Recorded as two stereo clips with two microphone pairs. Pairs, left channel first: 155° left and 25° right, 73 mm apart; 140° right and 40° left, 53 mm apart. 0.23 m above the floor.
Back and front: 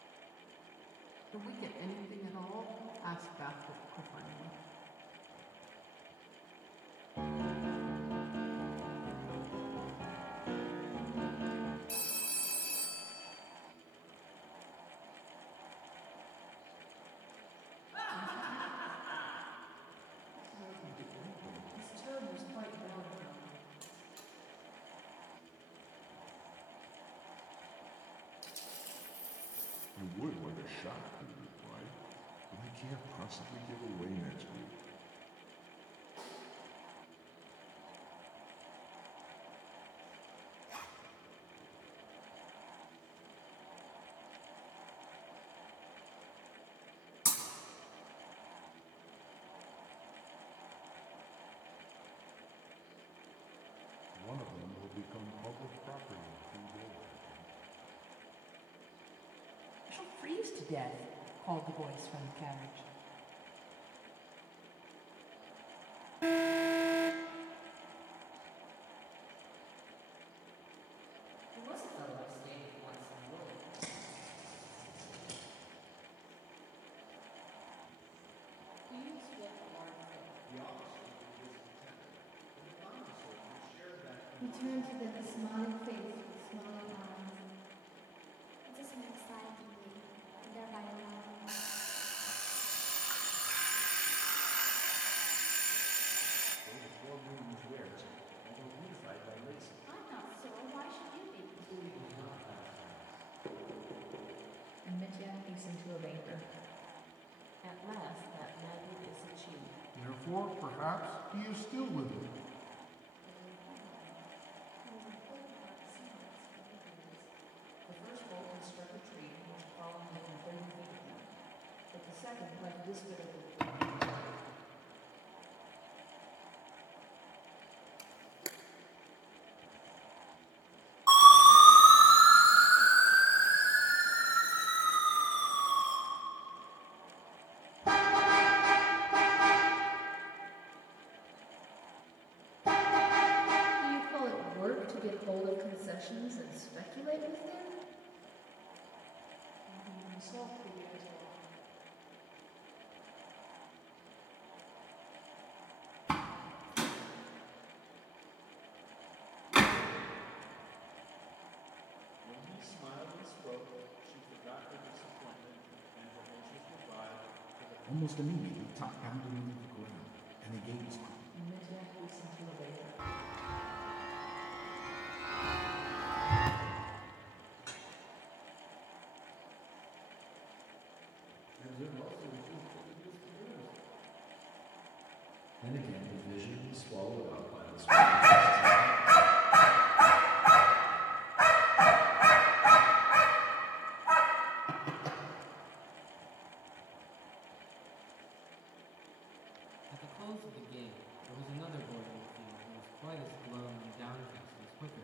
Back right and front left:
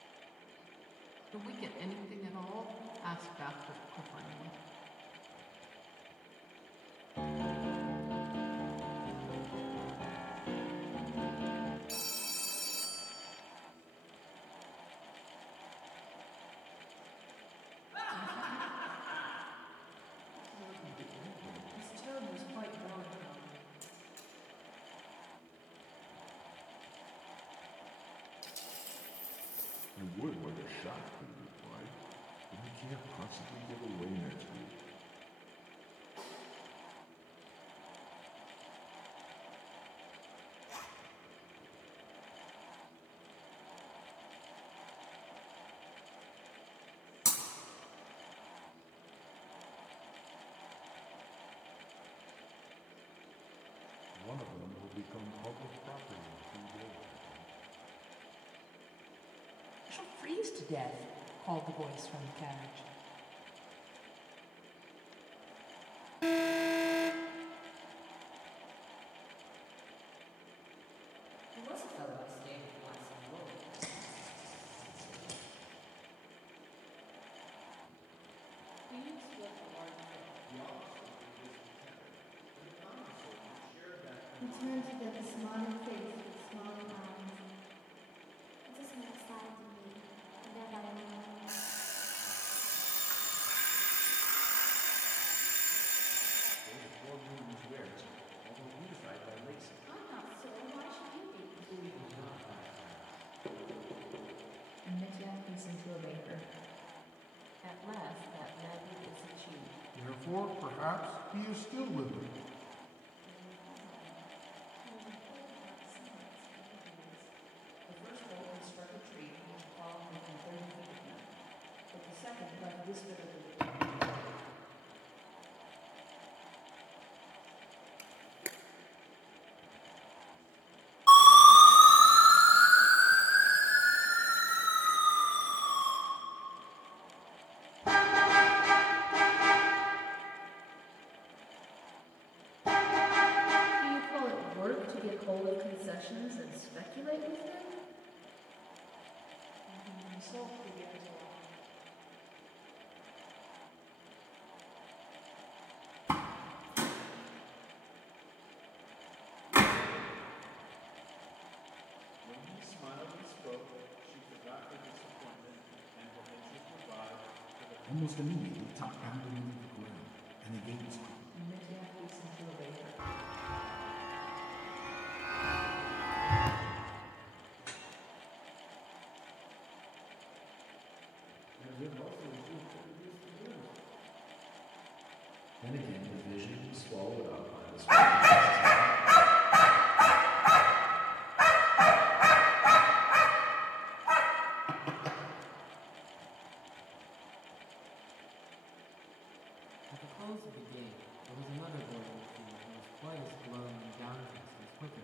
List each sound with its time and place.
1.3 s a woman speaking: 145° left, 2 m
7.2 s a piano: 85° right, 1.3 m
11.9 s a phone ringing: 130° left, 0.8 m
17.9 s laughter: 160° right, 3 m
20.4 s a man speaking: 10° right, 4 m
21.8 s a woman speaking: 40° right, 6 m
23.8 s a buzzer: 105° right, 3 m
28.4 s a dropped coin: 160° right, 2.5 m
30.0 s a man speaking: 130° right, 1.2 m
36.2 s a snare drum: 45° right, 6 m
40.7 s a zipper: 135° right, 1.7 m
47.2 s breaking glass: 150° right, 1.9 m
54.1 s a man speaking: 90° right, 1.0 m
59.9 s a woman speaking: 60° right, 1.4 m
66.2 s an alarm: 55° right, 1.0 m
71.5 s a man speaking: 45° right, 6.5 m
73.7 s a bird: 50° right, 3.5 m
78.9 s a woman speaking: 5° right, 4 m
80.5 s a man speaking: 115° right, 4.5 m
84.4 s a woman speaking: 100° right, 5.5 m
88.7 s a woman speaking: 120° right, 4.5 m
91.5 s an alarm clock: 130° right, 1.1 m
96.7 s a man speaking: 60° right, 3 m
99.9 s a woman speaking: 125° right, 4 m
101.5 s a man speaking: 10° right, 5 m
103.5 s knocking: 40° right, 4.5 m
104.8 s a woman speaking: 105° right, 3.5 m
107.6 s a woman speaking: 5° right, 1.8 m
110.0 s a man speaking: 155° right, 1.7 m
113.2 s a woman speaking: 55° right, 7.5 m
117.9 s a woman speaking: 70° right, 5 m
123.6 s knocking: 80° left, 1.1 m
128.0 s a camera shutter: 5° right, 0.9 m
131.1 s a siren: 70° right, 7 m; by 136.0 s 100° right, 4.5 m
137.8 s a car horn: 30° right, 6 m
143.8 s a woman speaking: 15° right, 3 m
149.7 s a woman speaking: 25° right, 5 m
156.1 s a door slam: 50° left, 1.1 m
162.2 s a man speaking: 25° right, 4 m
167.9 s a man speaking: 140° right, 2 m
171.3 s a woman speaking: 30° right, 4.5 m
173.0 s a chime: 5° left, 2.5 m
177.6 s dripping: 170° right, 2 m
181.6 s a man speaking: 125° right, 4.5 m
185.6 s a man speaking: 65° right, 5.5 m
187.9 s a dog barking: 150° right, 3 m
194.7 s knocking: 55° right, 3.5 m
199.9 s a man speaking: 30° left, 2.5 m